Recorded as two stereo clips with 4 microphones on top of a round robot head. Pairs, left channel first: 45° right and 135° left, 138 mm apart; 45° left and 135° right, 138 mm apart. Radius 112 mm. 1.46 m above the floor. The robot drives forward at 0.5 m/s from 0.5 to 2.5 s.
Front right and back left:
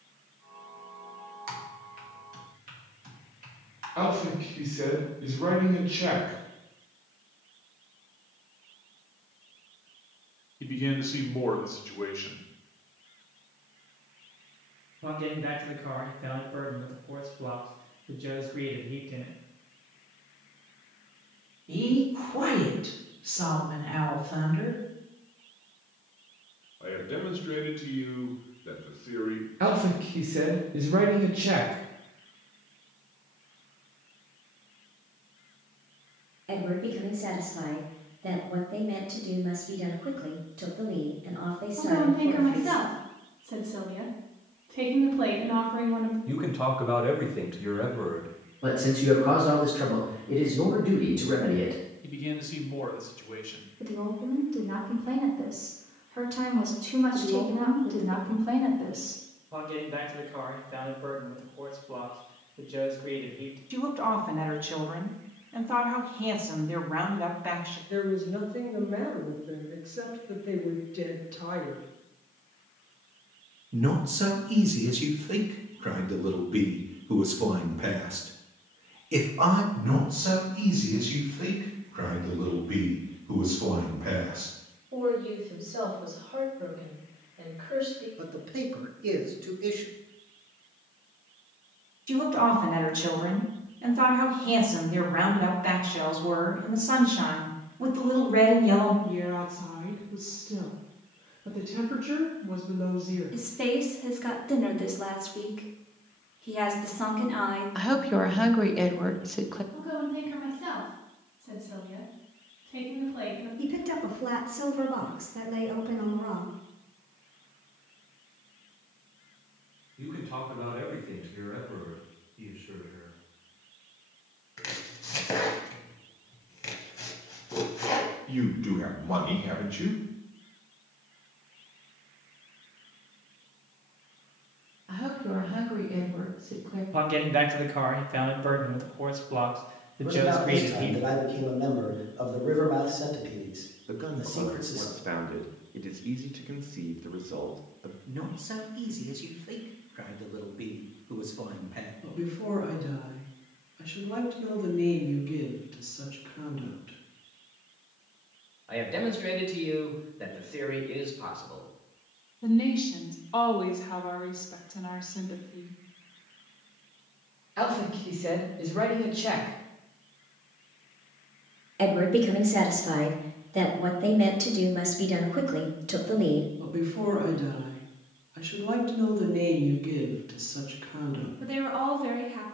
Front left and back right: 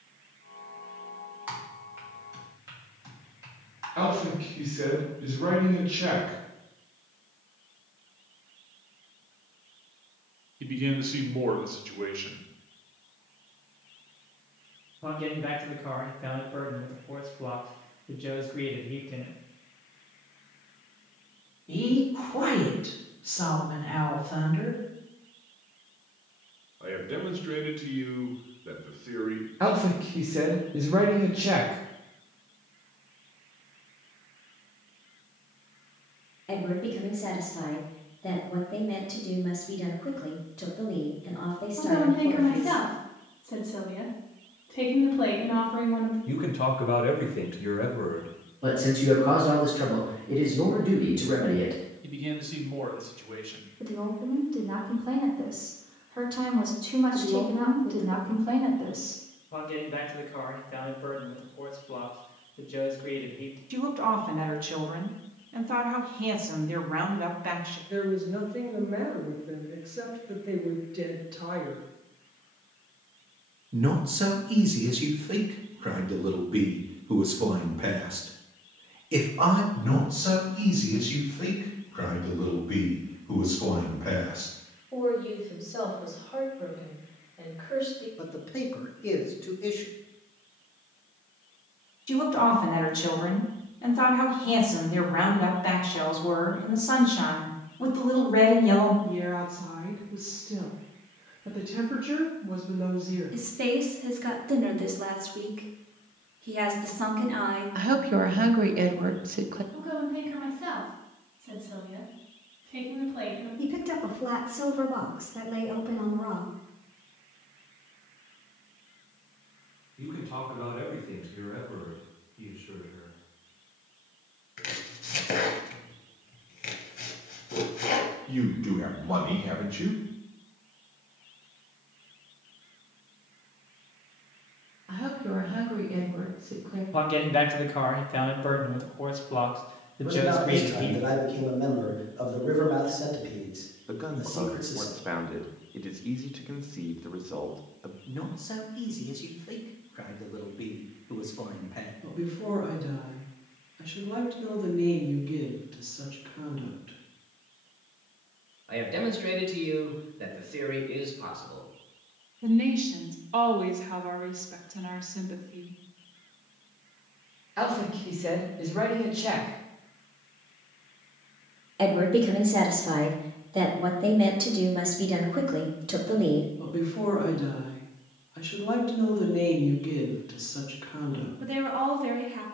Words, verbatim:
Elphick, he said, is writing a check. He began to see more of the situation. Upon getting back to the car, he found it burdened with reports blocked that Joe's greed had heaped in it. Be quiet, Solomon Owl thundered. I have demonstrated to you that the theory... Elphick, he said, is writing a check. Edward, becoming satisfied that what they meant to do must be done quickly, took the lead, and off they started. I'll go and thank her myself, said Sylvia, taking the plate and offering one of the... You can talk about everything to your Edward. But since you have caused all this trouble, it is your duty to remedy it. He began to see more of the situation. But the old woman did not complain at this. Her time was too much taken up with did not complain at this. Upon getting back to the car, he found it burdened with reports blocked that Joe's greed had heaped. She looked often at her children and thought how handsome their rounded-up fashion. There was nothing the matter with them except that they were dead tired. Not so easy as you think, cried the little bee who was flying past. If I... Not so easy as you think, cried the little bee who was flying past. Poor youth himself was heartbroken and cursed the... But the paper is to issue. She looked often at her children and thought how handsome their rounded-up back shells were in the sunshine, with the little red and yellow... The air outside was still, but the temperature was below zero. His face has got thinner this last week. He has the sunken eye. I hope you are hungry, Edward, said Clara. I'll go and thank her myself, said Sylvia, taking the plate and... He picked up a flat silver box that lay open on the rock. You can talk about everything to your Edward, he assured her. You do have money, haven't you? I hope you are hungry, Edward, said Clara. Upon getting back to the car, he found it burdened with reports blocked that Joe's greed had heaped. It was about this time that I became a member of the Rivermouth Centipedes. The Gun a Club, once founded, it is easy to conceive the result of... Not so easy as you think, cried the little bee who was flying past. But before I die, I should like to know the name you give to such conduct. I have demonstrated to you that the theory is possible. The nations always have our respect and our sympathy. Elphick, he said, is writing a check. Edward, becoming satisfied that what they meant to do must be done quickly, took the lead. But before I die, I should like to know the name you give to such conduct. But they were all very happy.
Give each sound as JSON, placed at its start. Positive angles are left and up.
{"t": 1.5, "sound": "typing on a keyboard", "azimuth_deg": 150, "distance_m": 1.0}
{"t": 4.0, "sound": "a man speaking", "azimuth_deg": -160, "distance_m": 1.5}
{"t": 10.6, "sound": "a man speaking", "azimuth_deg": -115, "distance_m": 0.7}
{"t": 15.0, "sound": "a man speaking", "azimuth_deg": 130, "distance_m": 0.6}
{"t": 21.7, "sound": "a woman speaking", "azimuth_deg": 120, "distance_m": 1.9}
{"t": 26.8, "sound": "a man speaking", "azimuth_deg": -95, "distance_m": 0.7}
{"t": 29.6, "sound": "a man speaking", "azimuth_deg": 155, "distance_m": 0.6}
{"t": 36.5, "sound": "a woman speaking", "azimuth_deg": 115, "distance_m": 0.9}
{"t": 41.8, "sound": "a woman speaking", "azimuth_deg": 110, "distance_m": 1.2}
{"t": 46.3, "sound": "a man speaking", "azimuth_deg": 45, "distance_m": 0.5}
{"t": 48.6, "sound": "a man speaking", "azimuth_deg": 170, "distance_m": 1.7}
{"t": 52.0, "sound": "a man speaking", "azimuth_deg": -80, "distance_m": 0.8}
{"t": 53.8, "sound": "a woman speaking", "azimuth_deg": 170, "distance_m": 1.5}
{"t": 57.1, "sound": "a woman speaking", "azimuth_deg": 175, "distance_m": 1.7}
{"t": 59.5, "sound": "a man speaking", "azimuth_deg": 75, "distance_m": 1.0}
{"t": 63.7, "sound": "a woman speaking", "azimuth_deg": -150, "distance_m": 0.9}
{"t": 67.9, "sound": "a woman speaking", "azimuth_deg": 170, "distance_m": 1.9}
{"t": 73.7, "sound": "a man speaking", "azimuth_deg": 175, "distance_m": 0.9}
{"t": 79.7, "sound": "a man speaking", "azimuth_deg": 115, "distance_m": 1.6}
{"t": 84.9, "sound": "a woman speaking", "azimuth_deg": 125, "distance_m": 1.9}
{"t": 88.2, "sound": "a man speaking", "azimuth_deg": 120, "distance_m": 0.9}
{"t": 92.1, "sound": "a woman speaking", "azimuth_deg": 110, "distance_m": 1.6}
{"t": 99.0, "sound": "a woman speaking", "azimuth_deg": 170, "distance_m": 1.1}
{"t": 103.3, "sound": "a woman speaking", "azimuth_deg": -140, "distance_m": 0.9}
{"t": 107.8, "sound": "a woman speaking", "azimuth_deg": -135, "distance_m": 0.5}
{"t": 109.7, "sound": "a woman speaking", "azimuth_deg": -170, "distance_m": 2.0}
{"t": 113.6, "sound": "a woman speaking", "azimuth_deg": 150, "distance_m": 1.1}
{"t": 120.0, "sound": "a man speaking", "azimuth_deg": 170, "distance_m": 2.5}
{"t": 124.6, "sound": "chopping", "azimuth_deg": 20, "distance_m": 0.5}
{"t": 128.3, "sound": "a man speaking", "azimuth_deg": 175, "distance_m": 2.0}
{"t": 134.9, "sound": "a woman speaking", "azimuth_deg": 180, "distance_m": 1.0}
{"t": 136.9, "sound": "a man speaking", "azimuth_deg": 100, "distance_m": 0.7}
{"t": 140.0, "sound": "a man speaking", "azimuth_deg": 180, "distance_m": 2.0}
{"t": 143.9, "sound": "a man speaking", "azimuth_deg": 145, "distance_m": 0.7}
{"t": 148.1, "sound": "a man speaking", "azimuth_deg": 110, "distance_m": 1.0}
{"t": 152.0, "sound": "a woman speaking", "azimuth_deg": -170, "distance_m": 2.5}
{"t": 158.7, "sound": "a man speaking", "azimuth_deg": -145, "distance_m": 1.1}
{"t": 162.4, "sound": "a woman speaking", "azimuth_deg": -105, "distance_m": 0.8}
{"t": 167.6, "sound": "a man speaking", "azimuth_deg": 140, "distance_m": 2.0}
{"t": 171.8, "sound": "a woman speaking", "azimuth_deg": 175, "distance_m": 1.2}
{"t": 176.6, "sound": "a woman speaking", "azimuth_deg": 115, "distance_m": 1.2}
{"t": 181.4, "sound": "a woman speaking", "azimuth_deg": -170, "distance_m": 0.8}